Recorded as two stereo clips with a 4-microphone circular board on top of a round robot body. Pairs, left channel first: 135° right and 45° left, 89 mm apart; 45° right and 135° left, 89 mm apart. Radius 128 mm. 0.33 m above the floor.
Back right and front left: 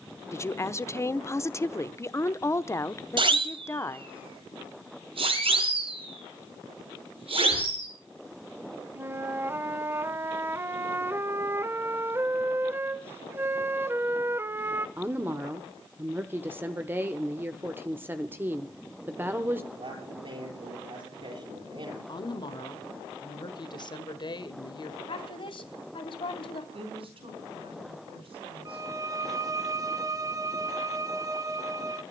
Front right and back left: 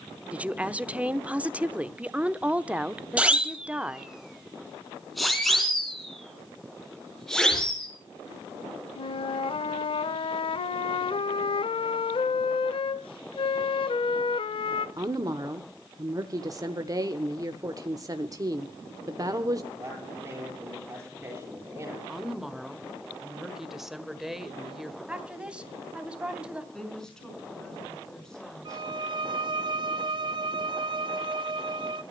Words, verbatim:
Did you ascertain positively, beyond all doubt, that he did die? On the morrow, a murky December day in the year fourteen seventeen, the battle was... On the morrow, a murky December day in the year... After this, I was brought into the...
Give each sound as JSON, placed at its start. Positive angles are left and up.
{"t": 0.3, "sound": "a woman speaking", "azimuth_deg": -160, "distance_m": 1.1}
{"t": 3.2, "sound": "a siren", "azimuth_deg": 60, "distance_m": 2.5}
{"t": 8.9, "sound": "a flute", "azimuth_deg": -20, "distance_m": 0.6}
{"t": 15.0, "sound": "a woman speaking", "azimuth_deg": 105, "distance_m": 1.2}
{"t": 19.8, "sound": "a man speaking", "azimuth_deg": 70, "distance_m": 9.5}
{"t": 22.1, "sound": "a woman speaking", "azimuth_deg": -140, "distance_m": 1.8}
{"t": 25.1, "sound": "a woman speaking", "azimuth_deg": -145, "distance_m": 3.0}
{"t": 26.7, "sound": "a woman speaking", "azimuth_deg": 40, "distance_m": 5.5}
{"t": 28.6, "sound": "a violin", "azimuth_deg": 100, "distance_m": 0.7}